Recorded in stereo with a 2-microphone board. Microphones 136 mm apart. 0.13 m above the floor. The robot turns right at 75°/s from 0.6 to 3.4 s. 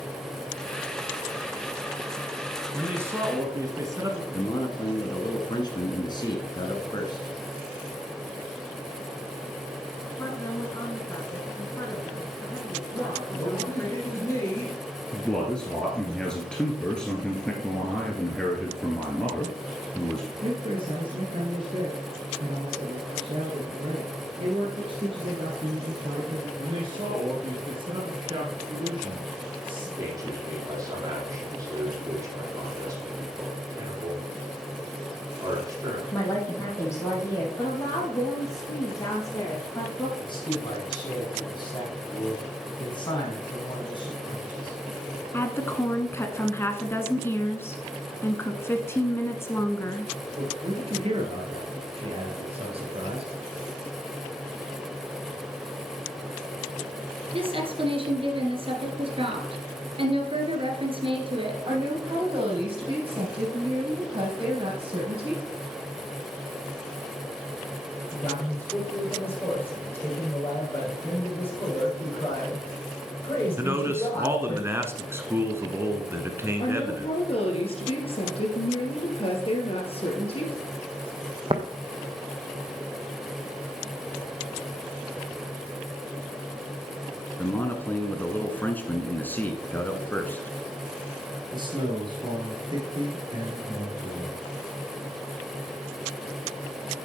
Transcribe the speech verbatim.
When you saw if they set up a monotone with a little Frenchman in the seat, got up first. Blood is hot, and he has a temper, so I can think the one I have inherited from my mother, who was... When they saw all of these, they set up a calculation. State usually by some actions, which might not necessarily be called or experience. My life in Hurricane was right here, but a loud, warm squeeze downstairs. Steve, I shared for a second with the sign if you wanted to shoot. Add the corn cut from half a dozen ears and cook fifteen minutes longer. We can hear about it. Yeah, some surprise. This explanation given, the subject was dropped, and no further reference made to it. Are no probabilities to be accepted merely because they lack certainty? John quickly from his horse, taking the lad by the fringe of his collar, he cried, "Praise to notice all the monastic schools of old that obtained evidence. Are no probabilities to be accepted merely because they are not certainty?" The monoplane with a little Frenchman in the seat got up first. The snow was falling thickly and heavily.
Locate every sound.
2.7 s a man speaking: 5° right (ahead or behind), 1.7 m; by 4.2 s 25° right (ahead or behind), 1.7 m
4.3 s a man speaking: 30° left (ahead or behind), 1.3 m
10.2 s a woman speaking: 20° left (ahead or behind), 1.5 m
12.9 s a man speaking: 20° left (ahead or behind), 4 m
15.1 s a man speaking: 5° left (ahead or behind), 1.6 m
20.4 s a man speaking: 45° right (ahead or behind), 1.7 m
26.6 s a man speaking: 40° right (ahead or behind), 2 m
30.0 s a man speaking: 25° right (ahead or behind), 4.5 m
36.1 s a woman speaking: 20° left (ahead or behind), 4 m
37.6 s a woman speaking: 25° left (ahead or behind), 5 m
40.2 s a man speaking: 35° left (ahead or behind), 5.5 m
45.3 s a woman speaking: 20° left (ahead or behind), 1.1 m
50.4 s a man speaking: 45° right (ahead or behind), 2.5 m
57.3 s a woman speaking: 40° right (ahead or behind), 2 m
61.7 s a woman speaking: 40° right (ahead or behind), 5.5 m
68.1 s a man speaking: 10° left (ahead or behind), 5.5 m
73.6 s a man speaking: 20° right (ahead or behind), 1.1 m
76.6 s a woman speaking: 45° left (ahead or behind), 2.5 m
81.5 s tapping: 40° right (ahead or behind), 1.0 m
87.4 s a man speaking: 15° left (ahead or behind), 1.3 m
91.5 s a man speaking: 35° right (ahead or behind), 2.5 m